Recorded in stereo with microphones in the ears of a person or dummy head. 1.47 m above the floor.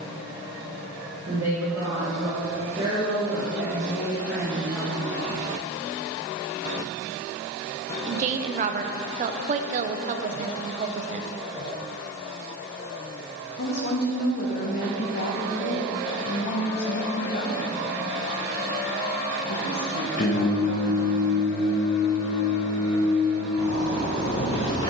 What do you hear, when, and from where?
1.3 s a woman speaking: 40° right (ahead or behind), 1.9 m; by 5.4 s 30° left (ahead or behind), 2.5 m
8.1 s a woman speaking: 40° right (ahead or behind), 0.6 m
13.6 s a woman speaking: 50° left (ahead or behind), 1.1 m
20.2 s singing: 40° left (ahead or behind), 1.3 m
23.6 s a zipper: 30° left (ahead or behind), 1.3 m